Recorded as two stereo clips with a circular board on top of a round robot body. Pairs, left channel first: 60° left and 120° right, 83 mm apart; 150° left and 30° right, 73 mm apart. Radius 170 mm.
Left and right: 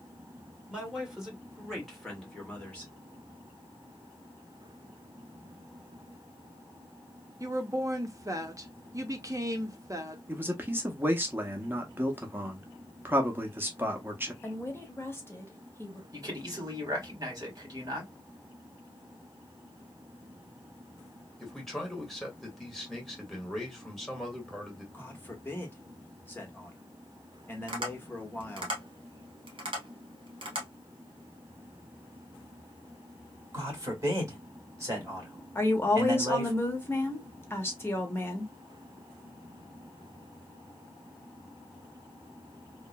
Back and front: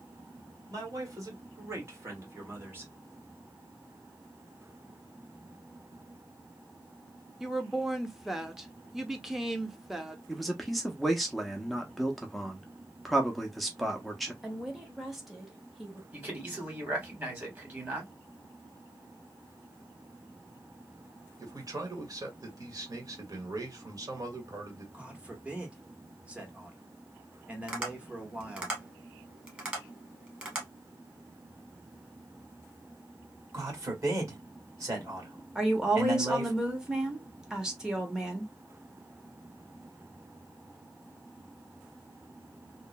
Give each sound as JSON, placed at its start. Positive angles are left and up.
{"t": 0.7, "sound": "a man speaking", "azimuth_deg": -45, "distance_m": 2.0}
{"t": 7.4, "sound": "a woman speaking", "azimuth_deg": -115, "distance_m": 1.0}
{"t": 10.3, "sound": "a man speaking", "azimuth_deg": -120, "distance_m": 0.8}
{"t": 14.4, "sound": "a woman speaking", "azimuth_deg": 55, "distance_m": 1.3}
{"t": 16.1, "sound": "a man speaking", "azimuth_deg": -85, "distance_m": 2.0}
{"t": 21.4, "sound": "a man speaking", "azimuth_deg": -30, "distance_m": 1.7}
{"t": 24.9, "sound": "a man speaking", "azimuth_deg": 25, "distance_m": 1.4}
{"t": 27.7, "sound": "tapping", "azimuth_deg": -105, "distance_m": 1.2}
{"t": 33.5, "sound": "a man speaking", "azimuth_deg": -70, "distance_m": 2.0}
{"t": 35.5, "sound": "a woman speaking", "azimuth_deg": 40, "distance_m": 1.2}